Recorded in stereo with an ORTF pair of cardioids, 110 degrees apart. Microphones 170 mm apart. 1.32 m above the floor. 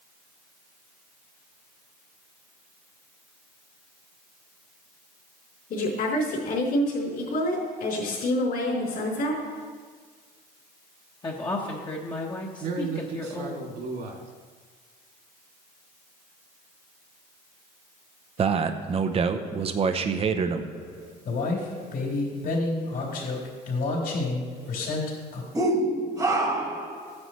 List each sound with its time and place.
5.7 s a woman speaking: 60° left, 3.5 m
11.2 s a woman speaking: 25° left, 1.3 m
12.6 s a man speaking: 70° right, 2.5 m
18.4 s a man speaking: 35° right, 0.7 m
21.2 s a man speaking: 65° left, 4 m
25.6 s a shout: 20° right, 1.4 m